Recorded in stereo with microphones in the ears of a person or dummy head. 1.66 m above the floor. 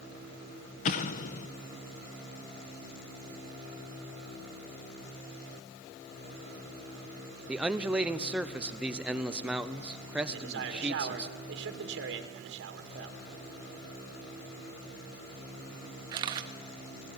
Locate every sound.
0.8 s an explosion: 35° left (ahead or behind), 0.7 m
7.5 s a man speaking: 10° right (ahead or behind), 0.8 m
10.3 s a man speaking: 70° right (ahead or behind), 2 m
16.1 s a camera shutter: 30° right (ahead or behind), 1.1 m